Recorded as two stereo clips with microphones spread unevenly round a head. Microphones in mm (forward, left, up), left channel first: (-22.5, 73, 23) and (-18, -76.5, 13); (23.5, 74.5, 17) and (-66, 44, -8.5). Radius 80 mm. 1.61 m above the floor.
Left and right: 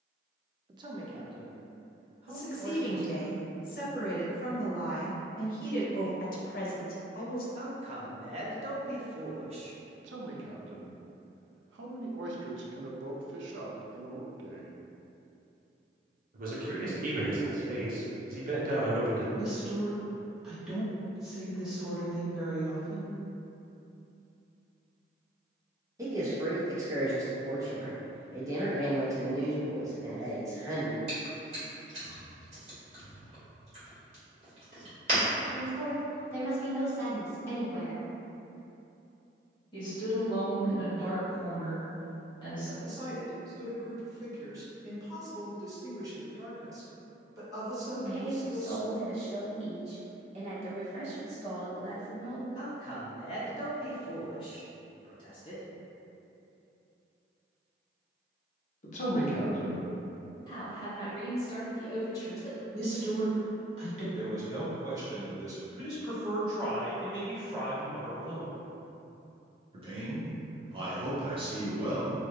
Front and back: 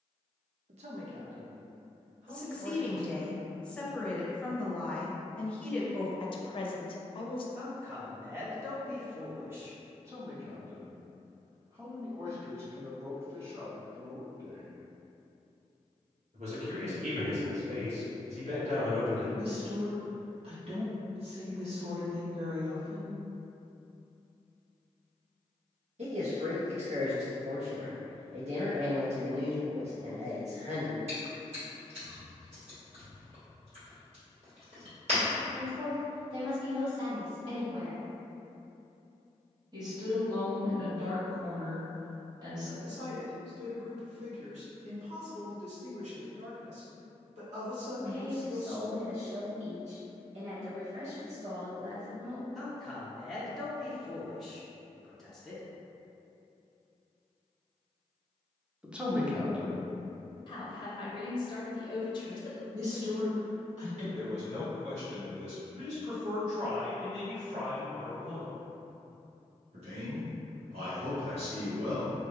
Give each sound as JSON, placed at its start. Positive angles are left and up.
{"t": 0.7, "sound": "a man speaking", "azimuth_deg": -150, "distance_m": 0.5}
{"t": 2.3, "sound": "a woman speaking", "azimuth_deg": 85, "distance_m": 0.8}
{"t": 6.2, "sound": "a woman speaking", "azimuth_deg": 55, "distance_m": 0.6}
{"t": 7.5, "sound": "a man speaking", "azimuth_deg": -85, "distance_m": 0.5}
{"t": 9.9, "sound": "a man speaking", "azimuth_deg": -85, "distance_m": 0.6}
{"t": 16.3, "sound": "a man speaking", "azimuth_deg": -120, "distance_m": 0.9}
{"t": 19.4, "sound": "a woman speaking", "azimuth_deg": -175, "distance_m": 1.6}
{"t": 26.0, "sound": "a man speaking", "azimuth_deg": -160, "distance_m": 1.2}
{"t": 31.1, "sound": "chewing", "azimuth_deg": -135, "distance_m": 2.0}
{"t": 35.5, "sound": "a woman speaking", "azimuth_deg": 170, "distance_m": 1.6}
{"t": 39.7, "sound": "a woman speaking", "azimuth_deg": 160, "distance_m": 1.3}
{"t": 42.8, "sound": "a woman speaking", "azimuth_deg": -155, "distance_m": 1.4}
{"t": 47.9, "sound": "a woman speaking", "azimuth_deg": -140, "distance_m": 1.4}
{"t": 52.5, "sound": "a man speaking", "azimuth_deg": 80, "distance_m": 0.6}
{"t": 58.8, "sound": "a man speaking", "azimuth_deg": 110, "distance_m": 0.7}
{"t": 60.5, "sound": "a woman speaking", "azimuth_deg": 30, "distance_m": 0.6}
{"t": 62.7, "sound": "a woman speaking", "azimuth_deg": -140, "distance_m": 1.6}
{"t": 64.1, "sound": "a man speaking", "azimuth_deg": -155, "distance_m": 1.6}
{"t": 65.7, "sound": "a man speaking", "azimuth_deg": -140, "distance_m": 1.5}
{"t": 69.7, "sound": "a man speaking", "azimuth_deg": -145, "distance_m": 1.0}